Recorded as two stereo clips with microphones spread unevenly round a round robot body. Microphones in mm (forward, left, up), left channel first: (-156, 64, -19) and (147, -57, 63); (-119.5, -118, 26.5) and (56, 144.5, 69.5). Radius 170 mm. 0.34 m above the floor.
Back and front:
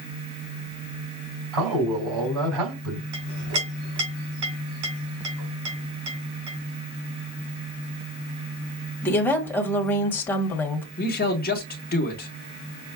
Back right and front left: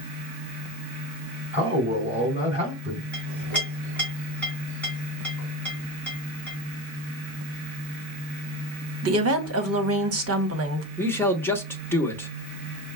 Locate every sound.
1.5 s a man speaking: 15° right, 3 m
3.1 s a clink: 40° right, 3 m
9.0 s a woman speaking: 90° left, 1.3 m
11.0 s a man speaking: 165° left, 1.1 m